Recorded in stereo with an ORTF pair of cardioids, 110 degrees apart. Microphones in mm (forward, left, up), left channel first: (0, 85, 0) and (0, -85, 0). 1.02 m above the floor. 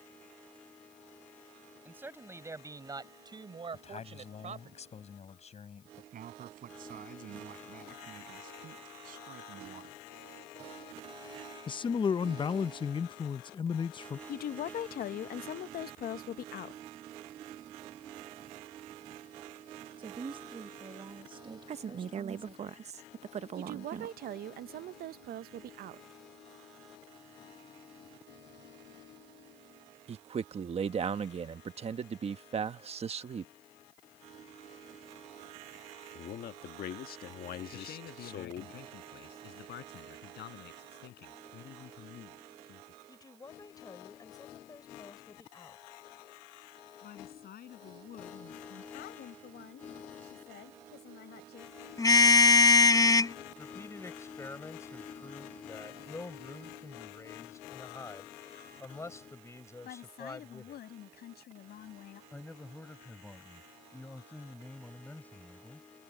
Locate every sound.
1.9 s a man speaking: 10° right; by 4.7 s 45° right
3.7 s a man speaking: 40° left
6.1 s a man speaking: 55° right
11.7 s a man speaking: 30° left
14.3 s a woman speaking: 55° left
20.0 s a woman speaking: 30° right
21.7 s a woman speaking: 40° right
23.6 s a woman speaking: 60° right
30.1 s a man speaking: 35° right
36.1 s a man speaking: 55° left
37.7 s a man speaking: 70° left
41.5 s a man speaking: 55° left
43.1 s a woman speaking: 20° left
47.0 s a woman speaking: 60° left
48.9 s a woman speaking: 70° left
52.0 s a car horn: 20° left
53.6 s a man speaking: 15° left
59.8 s a woman speaking: 60° left
62.3 s a man speaking: 10° left